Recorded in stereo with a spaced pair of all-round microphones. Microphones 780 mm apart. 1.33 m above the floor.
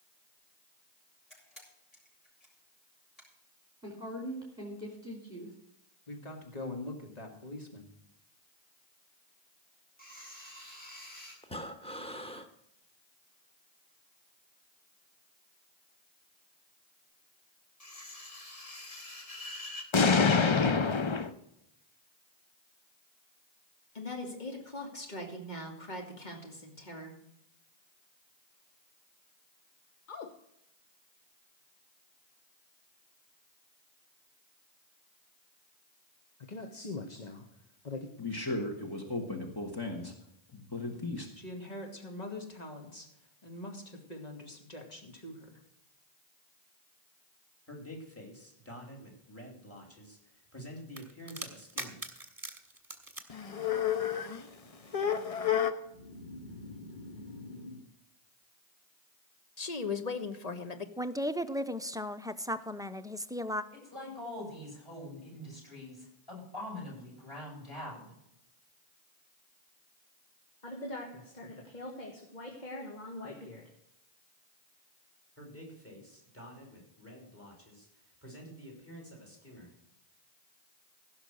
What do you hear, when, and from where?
1.3 s a camera shutter: 50° left (ahead or behind), 6 m
3.8 s a woman speaking: 5° right (ahead or behind), 3 m
6.1 s a man speaking: 60° left (ahead or behind), 2.5 m
10.0 s cutlery clinking: 10° left (ahead or behind), 7 m
11.4 s breathing: 10° left (ahead or behind), 1.0 m
17.8 s cutlery clinking: 50° left (ahead or behind), 2.0 m
19.9 s an explosion: 40° left (ahead or behind), 0.7 m
23.9 s a woman speaking: 70° left (ahead or behind), 3 m
30.1 s a woman speaking: 80° left, 0.9 m
36.4 s a man speaking: 60° left (ahead or behind), 1.3 m
38.2 s a man speaking: 30° left (ahead or behind), 1.4 m
41.4 s a woman speaking: 60° left (ahead or behind), 2.5 m
47.7 s a man speaking: 15° left (ahead or behind), 3.5 m
51.0 s a crack: 25° right (ahead or behind), 1.5 m
53.3 s a squeak: 50° left (ahead or behind), 1.0 m
55.8 s snoring: 75° left (ahead or behind), 3.5 m
59.6 s a woman speaking: 55° left (ahead or behind), 1.2 m
61.0 s a woman speaking: 5° right (ahead or behind), 0.6 m
63.7 s a woman speaking: 30° left (ahead or behind), 9 m
70.6 s a woman speaking: 70° left (ahead or behind), 2 m
75.4 s a man speaking: 15° left (ahead or behind), 5 m